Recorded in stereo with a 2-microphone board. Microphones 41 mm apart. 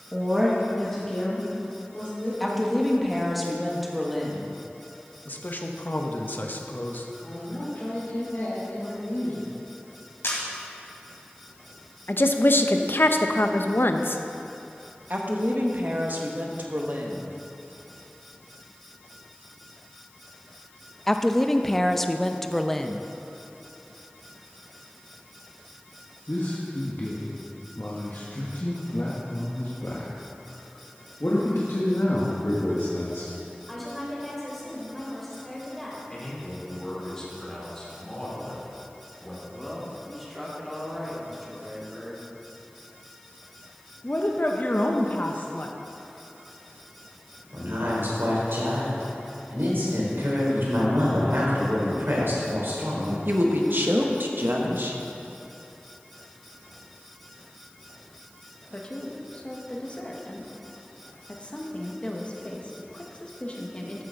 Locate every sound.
0.1 s a woman speaking: 40° right (ahead or behind), 1.3 m; by 2.3 s 45° left (ahead or behind), 3.5 m
2.4 s a woman speaking: centre (ahead or behind), 1.6 m
5.2 s a man speaking: 50° left (ahead or behind), 1.0 m
7.2 s a man speaking: 60° left (ahead or behind), 2.5 m
10.2 s a camera shutter: 80° left, 2.5 m
12.1 s a woman speaking: 60° left (ahead or behind), 0.7 m
15.1 s a woman speaking: 50° right (ahead or behind), 1.2 m
21.1 s a woman speaking: 5° left (ahead or behind), 0.6 m
26.3 s a man speaking: 55° left (ahead or behind), 1.3 m
31.2 s a man speaking: 65° left (ahead or behind), 1.6 m
33.7 s a woman speaking: centre (ahead or behind), 3 m
36.1 s a man speaking: 15° left (ahead or behind), 3.5 m
39.5 s a man speaking: centre (ahead or behind), 2.5 m
44.0 s a woman speaking: 40° left (ahead or behind), 0.7 m
47.5 s a woman speaking: 65° right (ahead or behind), 3.5 m
53.2 s a woman speaking: 55° right (ahead or behind), 1.3 m
58.7 s a woman speaking: 30° left (ahead or behind), 1.3 m